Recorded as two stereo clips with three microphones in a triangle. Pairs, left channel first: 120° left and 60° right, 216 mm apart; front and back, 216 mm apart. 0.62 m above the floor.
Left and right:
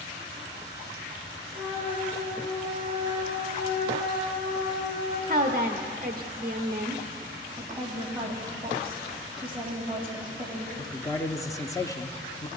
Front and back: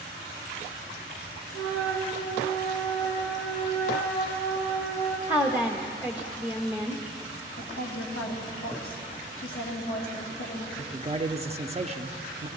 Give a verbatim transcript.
How then, urged the young man. Because your father's pulse, he said in a voice that was quickening. If regarded as a sensation,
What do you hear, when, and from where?
1.5 s a flute: 30° left, 5.5 m
5.3 s a woman speaking: 55° right, 0.9 m
7.5 s a woman speaking: 5° left, 3.5 m
10.8 s a man speaking: straight behind, 0.6 m